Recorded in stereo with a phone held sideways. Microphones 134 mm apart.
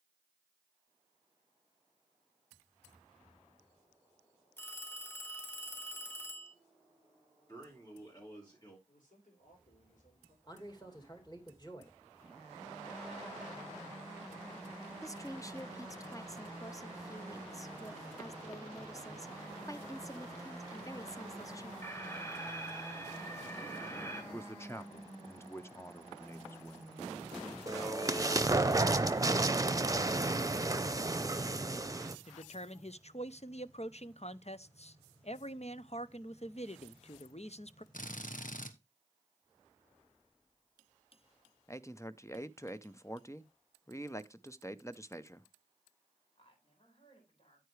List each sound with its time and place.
4.6 s a phone ringing: 15° left (ahead or behind), 2.5 m
7.5 s a man speaking: 30° left (ahead or behind), 5 m
8.9 s a man speaking: 85° left, 6 m
10.5 s a man speaking: 30° left (ahead or behind), 2.5 m
15.0 s a woman speaking: 25° left (ahead or behind), 0.6 m
21.8 s an alarm: 20° left (ahead or behind), 1.9 m
24.3 s a man speaking: 20° left (ahead or behind), 0.6 m
27.7 s an explosion: 25° right (ahead or behind), 0.6 m
32.3 s a man speaking: 55° left (ahead or behind), 0.6 m
37.9 s a drill: 80° left, 1.2 m
41.7 s a man speaking: 20° left (ahead or behind), 0.6 m
46.4 s a woman speaking: 45° left (ahead or behind), 9 m